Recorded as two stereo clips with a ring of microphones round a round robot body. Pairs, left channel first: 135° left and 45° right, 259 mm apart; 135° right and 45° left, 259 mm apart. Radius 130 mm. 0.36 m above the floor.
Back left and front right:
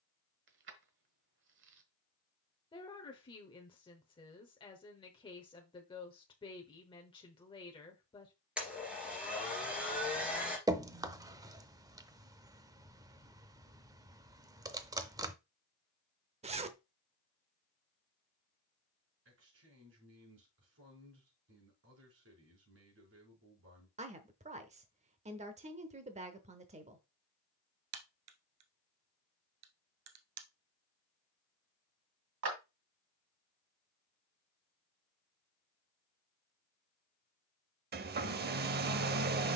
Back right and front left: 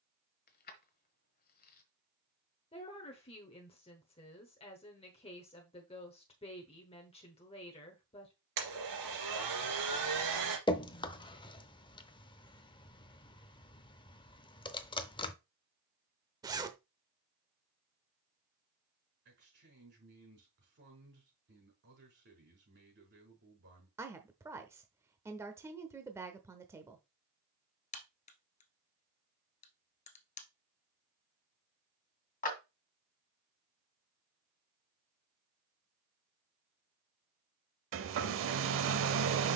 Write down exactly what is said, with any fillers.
There are a few instances, as in the case of the ghost baby mentioned later, but exchange means funds in other cities made available by. I have the price. And D'Artagnan threw the bag upon the table.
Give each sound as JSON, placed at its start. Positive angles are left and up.
{"t": 0.5, "sound": "keys jangling", "azimuth_deg": -85, "distance_m": 1.2}
{"t": 2.7, "sound": "a woman speaking", "azimuth_deg": -175, "distance_m": 1.0}
{"t": 8.6, "sound": "a blender", "azimuth_deg": 40, "distance_m": 3.0}
{"t": 10.7, "sound": "dripping", "azimuth_deg": -100, "distance_m": 0.5}
{"t": 16.4, "sound": "a zipper", "azimuth_deg": -15, "distance_m": 0.6}
{"t": 19.2, "sound": "a man speaking", "azimuth_deg": -5, "distance_m": 4.5}
{"t": 24.0, "sound": "a woman speaking", "azimuth_deg": -25, "distance_m": 0.8}
{"t": 27.9, "sound": "a crack", "azimuth_deg": -70, "distance_m": 1.1}
{"t": 32.4, "sound": "a clap", "azimuth_deg": -80, "distance_m": 2.0}
{"t": 37.9, "sound": "a hair dryer", "azimuth_deg": 5, "distance_m": 0.6}